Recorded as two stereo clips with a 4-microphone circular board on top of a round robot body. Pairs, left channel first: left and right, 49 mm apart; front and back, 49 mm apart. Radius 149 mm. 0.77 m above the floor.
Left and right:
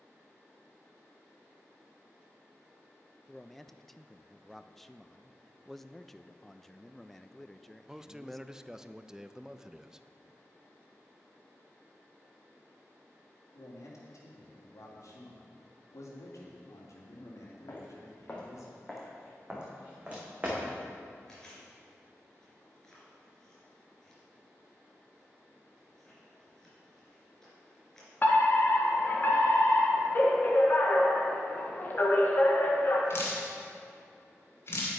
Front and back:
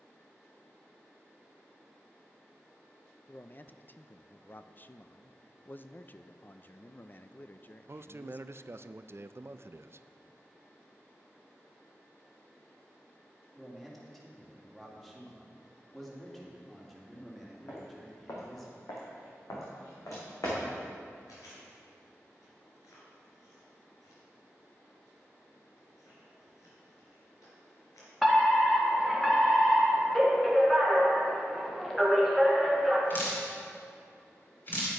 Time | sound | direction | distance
3.3 | a man speaking | 5° left | 0.6 m
7.9 | a man speaking | 165° right | 0.5 m
13.5 | a man speaking | 85° left | 2.5 m
17.7 | footsteps | 45° left | 2 m
21.3 | chewing | 10° left | 3.5 m
28.2 | a fire alarm | 80° left | 2 m
33.1 | dripping | 50° left | 2.5 m